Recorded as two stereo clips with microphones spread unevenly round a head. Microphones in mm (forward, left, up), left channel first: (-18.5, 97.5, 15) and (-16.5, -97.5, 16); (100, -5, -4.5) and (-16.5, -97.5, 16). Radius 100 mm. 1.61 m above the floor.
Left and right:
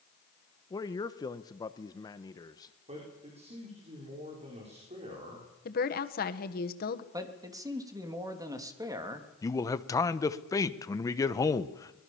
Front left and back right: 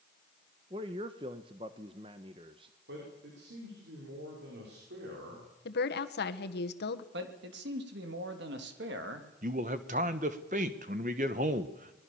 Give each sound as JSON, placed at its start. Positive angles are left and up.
{"t": 0.7, "sound": "a man speaking", "azimuth_deg": 160, "distance_m": 1.0}
{"t": 2.9, "sound": "a man speaking", "azimuth_deg": -150, "distance_m": 5.5}
{"t": 5.7, "sound": "a woman speaking", "azimuth_deg": 45, "distance_m": 1.7}
{"t": 7.1, "sound": "a man speaking", "azimuth_deg": -165, "distance_m": 3.0}
{"t": 9.4, "sound": "a man speaking", "azimuth_deg": 165, "distance_m": 1.3}